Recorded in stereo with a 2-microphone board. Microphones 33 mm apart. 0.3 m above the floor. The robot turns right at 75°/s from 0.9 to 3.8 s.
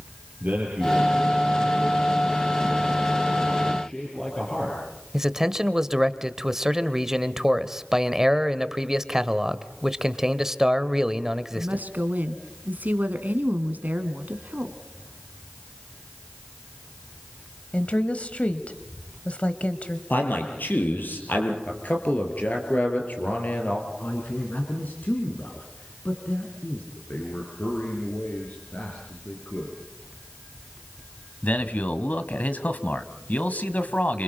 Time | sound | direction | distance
0.4 | a man speaking | 60° right | 7.5 m
5.1 | a man speaking | 15° right (ahead or behind) | 1.1 m
11.6 | a woman speaking | 65° right (ahead or behind) | 2.5 m
17.7 | a woman speaking | 45° left (ahead or behind) | 1.2 m
20.1 | a man speaking | 80° left | 5.5 m
21.7 | a man speaking | 55° left (ahead or behind) | 5 m
24.0 | a man speaking | 70° left (ahead or behind) | 4 m
27.0 | a man speaking | 70° left (ahead or behind) | 5 m
31.4 | a man speaking | 55° left (ahead or behind) | 1.7 m